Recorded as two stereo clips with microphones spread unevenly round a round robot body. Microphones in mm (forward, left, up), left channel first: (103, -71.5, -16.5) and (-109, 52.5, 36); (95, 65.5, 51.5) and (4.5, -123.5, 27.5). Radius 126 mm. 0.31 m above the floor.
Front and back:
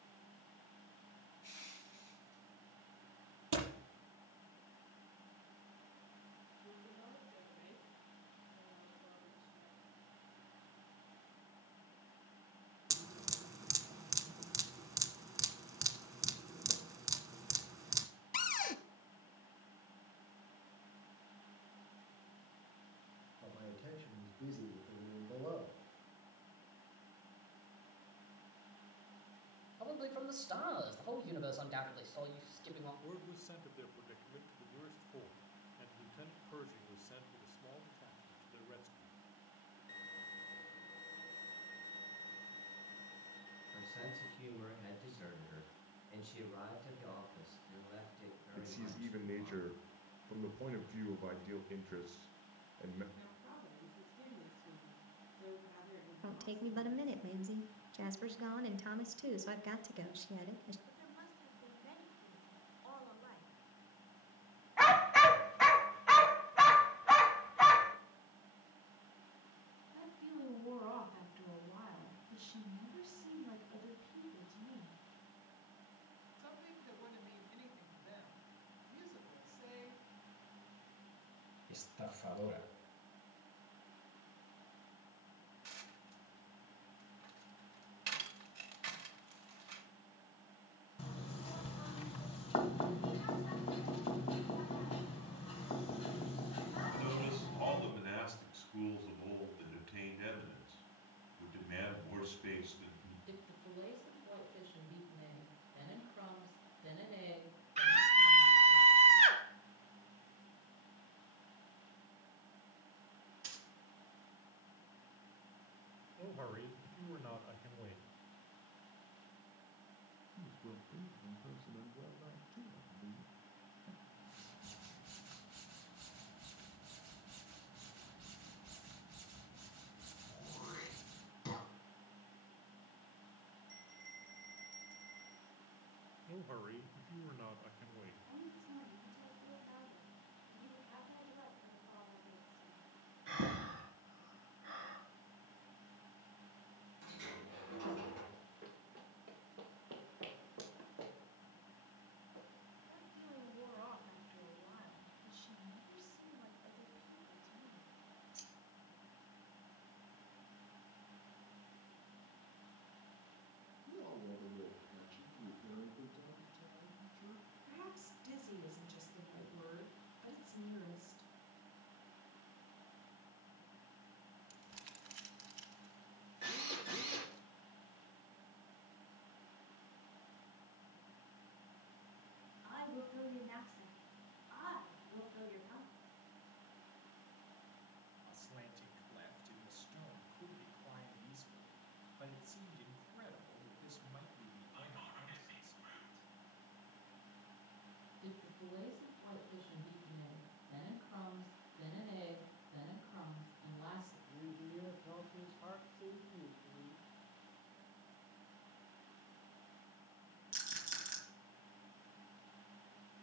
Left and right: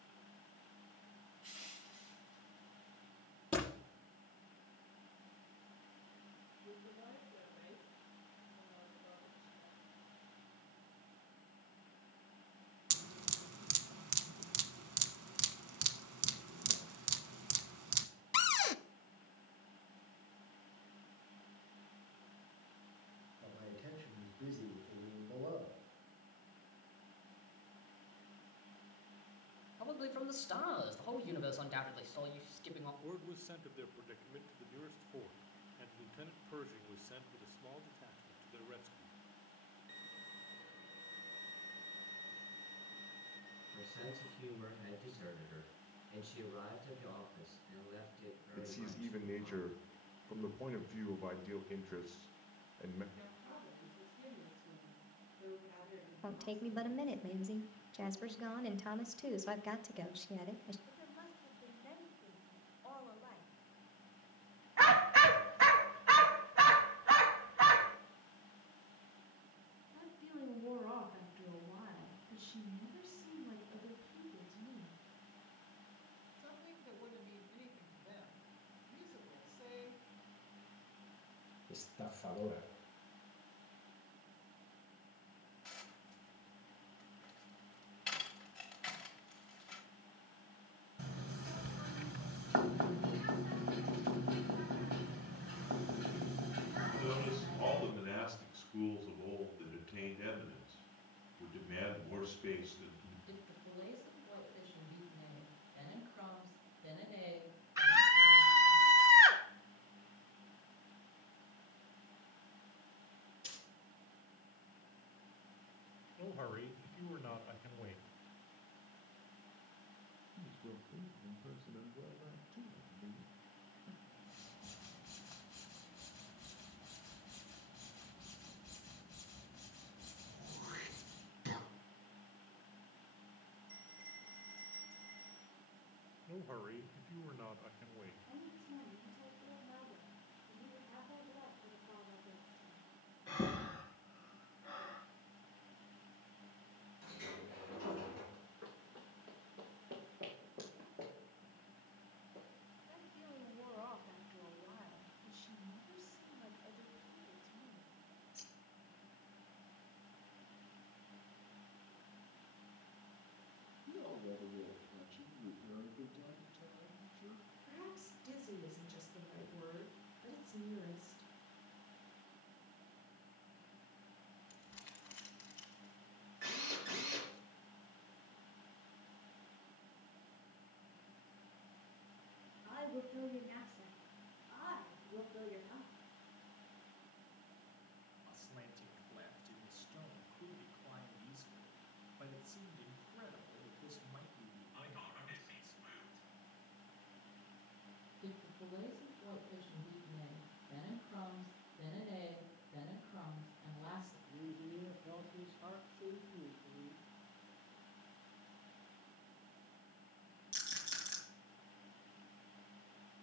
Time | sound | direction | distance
1.4 | crushing | 105° right | 4.5 m
3.5 | a door slam | 155° left | 6.5 m
6.6 | a woman speaking | 155° right | 6.5 m
12.9 | dripping | 135° right | 0.5 m
18.3 | a cupboard door | 25° left | 0.5 m
23.4 | a man speaking | 130° right | 2 m
29.8 | a man speaking | 70° left | 1.5 m
33.0 | a man speaking | 65° right | 0.9 m
39.9 | a violin | 105° right | 1.8 m
43.7 | a man speaking | 115° right | 4.5 m
48.5 | a man speaking | 165° left | 1.0 m
53.1 | a woman speaking | 140° right | 5 m
56.2 | a woman speaking | 165° left | 1.1 m
60.9 | a woman speaking | 150° left | 1.9 m
64.8 | a dog barking | 115° right | 1.1 m
69.9 | a woman speaking | 175° right | 3 m
76.4 | a woman speaking | straight behind | 3 m
81.7 | a man speaking | 145° left | 3 m
85.7 | dishes clattering | 155° left | 1.3 m
91.0 | knocking | 90° right | 1.9 m
96.9 | a man speaking | 160° left | 6.5 m
103.3 | a woman speaking | 150° right | 7 m
107.8 | a scream | 150° right | 1.1 m
113.4 | a dropped coin | 175° left | 2.5 m
116.2 | a man speaking | 60° left | 1.0 m
120.4 | a man speaking | 135° right | 1.0 m
124.0 | a whoosh | 140° left | 2 m
130.3 | throat clearing | 95° right | 2.5 m
133.7 | a bell | 125° right | 3 m
136.3 | a man speaking | 175° right | 0.9 m
138.3 | a woman speaking | straight behind | 5.5 m
143.3 | breathing | 145° left | 3 m
147.0 | a sliding door | 165° right | 6 m
148.3 | running footsteps | 150° right | 2.5 m
152.9 | a woman speaking | 175° left | 2 m
158.3 | scissors | straight behind | 3.5 m
163.9 | a man speaking | 155° right | 6.5 m
167.7 | a woman speaking | 175° left | 4 m
174.5 | crumpling | 150° left | 1.7 m
176.4 | a drill | 140° right | 4.5 m
182.6 | a woman speaking | 175° right | 6 m
188.2 | a man speaking | 155° right | 2 m
194.7 | whispering | 170° left | 2 m
198.2 | a woman speaking | 175° right | 4 m
204.3 | a man speaking | 95° right | 1.1 m
210.5 | a rattle | 150° right | 2.5 m